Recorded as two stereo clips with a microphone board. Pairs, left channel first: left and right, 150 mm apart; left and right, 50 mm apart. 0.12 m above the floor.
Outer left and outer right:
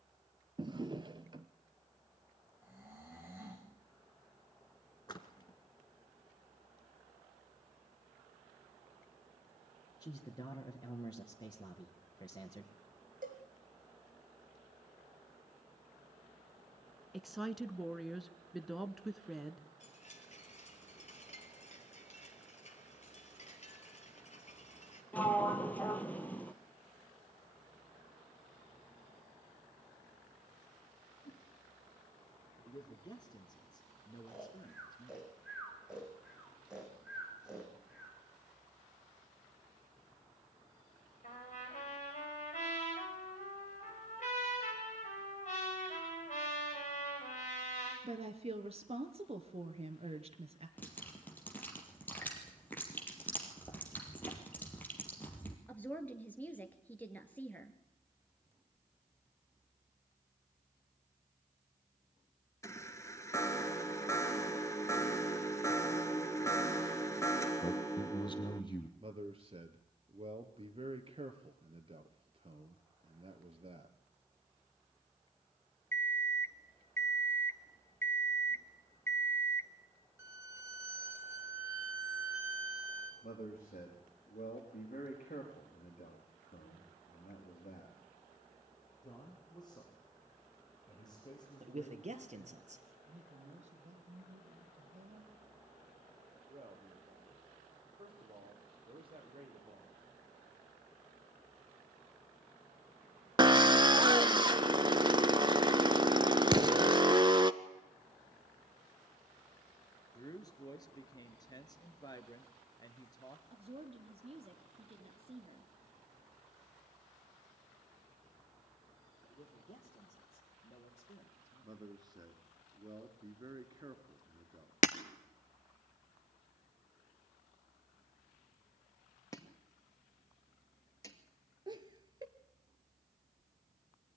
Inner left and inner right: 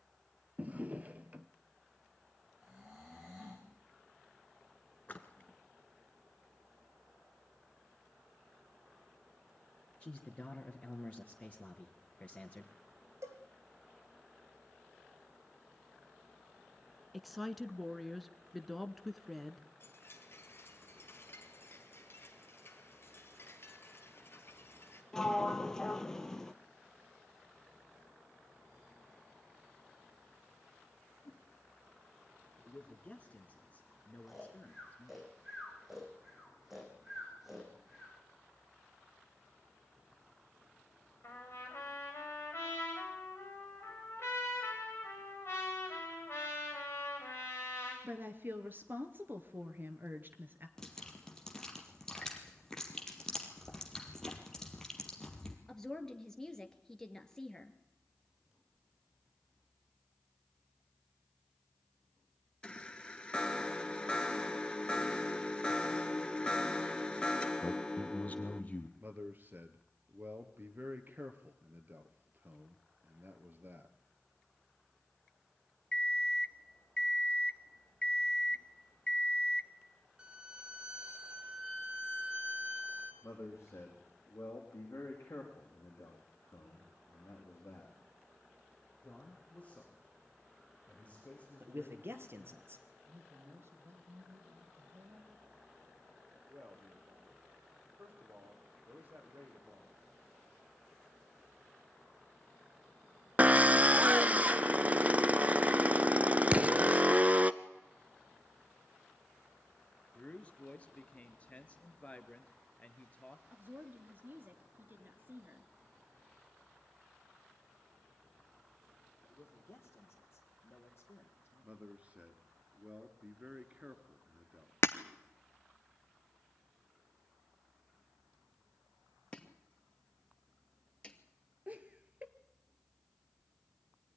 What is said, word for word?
She's the daughter of Elmer's at Space Lobby, Chris answered. Excited warriors, bedaubed with red, with the distances, no experiment. But I feel responsible for him, urged Miss Apple. Absorbed in his music, he did not see her. It was no use. Mother said, well, be very careful in a doubt tone, and that was that. Mother said, well, be very careful in a doubt tone, and that was that. John was silent, and his face was... But with a guest incense. Anything else about the movie you'd like to highlight? Well, dear friend, first of all, there's that raid ball. Drew's voice became tense and vibrant, and he talked. Absorbed in his music, he did not see her. But with a guest incense, no experiment. Mother said, well, be very careful in a doubt.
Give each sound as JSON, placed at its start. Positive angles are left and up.
{"t": 0.6, "sound": "a drawer", "side_deg": -30, "distance_m": 0.9}
{"t": 2.6, "sound": "snoring", "side_deg": -15, "distance_m": 5.0}
{"t": 5.1, "sound": "a splash", "side_deg": 30, "distance_m": 1.9}
{"t": 10.0, "sound": "a man speaking", "side_deg": 30, "distance_m": 2.0}
{"t": 13.2, "sound": "a cowbell", "side_deg": -70, "distance_m": 3.0}
{"t": 17.1, "sound": "a woman speaking", "side_deg": 0, "distance_m": 1.1}
{"t": 19.8, "sound": "a chime", "side_deg": 50, "distance_m": 2.5}
{"t": 25.1, "sound": "a sliding door", "side_deg": 10, "distance_m": 1.0}
{"t": 31.2, "sound": "a whoosh", "side_deg": 55, "distance_m": 5.5}
{"t": 32.6, "sound": "a man speaking", "side_deg": 30, "distance_m": 1.9}
{"t": 34.3, "sound": "snoring", "side_deg": -5, "distance_m": 6.5}
{"t": 41.2, "sound": "a trumpet", "side_deg": 50, "distance_m": 8.0}
{"t": 48.0, "sound": "a woman speaking", "side_deg": -40, "distance_m": 1.9}
{"t": 50.8, "sound": "dripping", "side_deg": 10, "distance_m": 3.5}
{"t": 55.7, "sound": "a woman speaking", "side_deg": 10, "distance_m": 2.5}
{"t": 62.6, "sound": "a chime", "side_deg": 20, "distance_m": 1.8}
{"t": 67.6, "sound": "a man speaking", "side_deg": 30, "distance_m": 3.0}
{"t": 69.0, "sound": "a man speaking", "side_deg": -40, "distance_m": 2.5}
{"t": 75.9, "sound": "an alarm clock", "side_deg": 15, "distance_m": 1.0}
{"t": 80.2, "sound": "a violin", "side_deg": -15, "distance_m": 2.0}
{"t": 83.2, "sound": "a man speaking", "side_deg": 55, "distance_m": 5.5}
{"t": 89.0, "sound": "a man speaking", "side_deg": 25, "distance_m": 8.5}
{"t": 91.6, "sound": "a man speaking", "side_deg": -50, "distance_m": 2.5}
{"t": 93.0, "sound": "a man speaking", "side_deg": -50, "distance_m": 4.5}
{"t": 96.5, "sound": "a man speaking", "side_deg": -35, "distance_m": 5.0}
{"t": 103.4, "sound": "a drill", "side_deg": -30, "distance_m": 0.6}
{"t": 106.5, "sound": "an explosion", "side_deg": -30, "distance_m": 1.0}
{"t": 110.2, "sound": "a man speaking", "side_deg": 25, "distance_m": 1.8}
{"t": 113.5, "sound": "a woman speaking", "side_deg": -40, "distance_m": 2.0}
{"t": 119.2, "sound": "a man speaking", "side_deg": 50, "distance_m": 5.0}
{"t": 121.6, "sound": "a man speaking", "side_deg": -25, "distance_m": 2.0}
{"t": 124.8, "sound": "breaking glass", "side_deg": 55, "distance_m": 0.9}
{"t": 129.3, "sound": "chopping", "side_deg": 20, "distance_m": 2.0}
{"t": 131.7, "sound": "laughter", "side_deg": -30, "distance_m": 2.0}